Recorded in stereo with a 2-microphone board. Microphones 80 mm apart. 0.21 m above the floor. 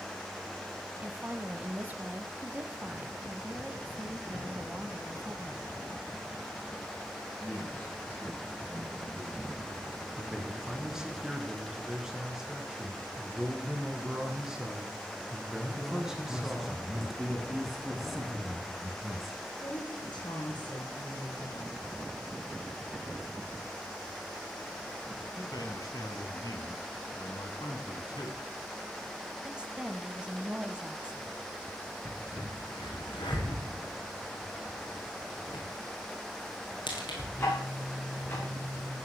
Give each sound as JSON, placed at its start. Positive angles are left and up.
{"t": 1.0, "sound": "a woman speaking", "side_deg": -20, "distance_m": 1.0}
{"t": 7.4, "sound": "a man speaking", "side_deg": 25, "distance_m": 9.0}
{"t": 10.2, "sound": "a man speaking", "side_deg": -5, "distance_m": 3.0}
{"t": 15.8, "sound": "a man speaking", "side_deg": 0, "distance_m": 2.5}
{"t": 19.6, "sound": "a woman speaking", "side_deg": 65, "distance_m": 4.0}
{"t": 25.4, "sound": "a man speaking", "side_deg": 50, "distance_m": 2.5}
{"t": 29.4, "sound": "a woman speaking", "side_deg": -10, "distance_m": 1.1}
{"t": 32.0, "sound": "a crack", "side_deg": 85, "distance_m": 5.0}
{"t": 37.4, "sound": "ticking", "side_deg": 35, "distance_m": 6.0}